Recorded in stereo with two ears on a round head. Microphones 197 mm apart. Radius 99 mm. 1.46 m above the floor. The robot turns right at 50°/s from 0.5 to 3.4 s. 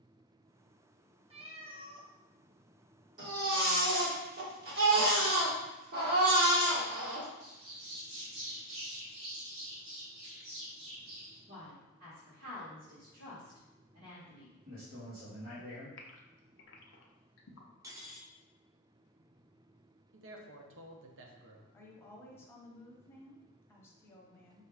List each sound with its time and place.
1.3 s a cat meowing: 25° right (ahead or behind), 0.7 m; by 2.1 s 20° right (ahead or behind), 0.7 m
3.2 s a baby crying: 35° right (ahead or behind), 1.7 m; by 7.3 s 45° right (ahead or behind), 1.7 m
7.4 s a bird: 60° right (ahead or behind), 1.7 m
11.5 s a woman speaking: 55° right (ahead or behind), 1.6 m
14.7 s a man speaking: 45° right (ahead or behind), 1.3 m
16.0 s a gasp: 60° left (ahead or behind), 0.7 m
17.8 s cutlery clinking: 15° right (ahead or behind), 0.7 m
20.1 s a man speaking: 60° right (ahead or behind), 0.6 m
21.7 s a woman speaking: 10° left (ahead or behind), 0.8 m